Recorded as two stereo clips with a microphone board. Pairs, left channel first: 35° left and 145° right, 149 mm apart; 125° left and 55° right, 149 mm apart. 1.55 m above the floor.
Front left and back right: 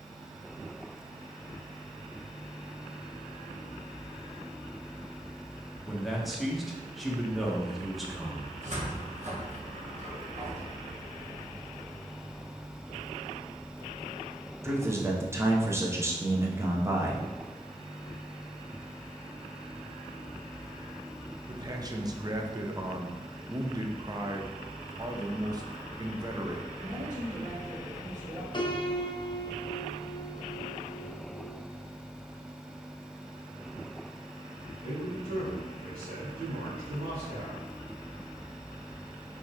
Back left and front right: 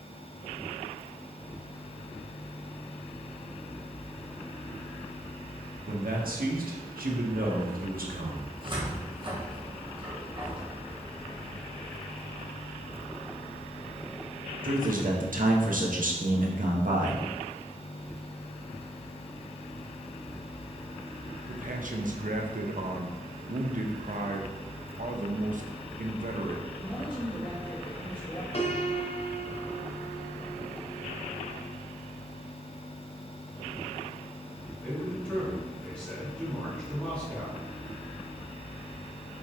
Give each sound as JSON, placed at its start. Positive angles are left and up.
{"t": 5.9, "sound": "a man speaking", "azimuth_deg": -55, "distance_m": 1.0}
{"t": 8.6, "sound": "a cupboard door", "azimuth_deg": -110, "distance_m": 1.0}
{"t": 14.6, "sound": "a man speaking", "azimuth_deg": -75, "distance_m": 0.9}
{"t": 21.5, "sound": "a man speaking", "azimuth_deg": -80, "distance_m": 0.6}
{"t": 26.8, "sound": "a woman speaking", "azimuth_deg": 180, "distance_m": 1.9}
{"t": 28.5, "sound": "a piano", "azimuth_deg": 85, "distance_m": 0.6}
{"t": 34.8, "sound": "a man speaking", "azimuth_deg": -155, "distance_m": 1.8}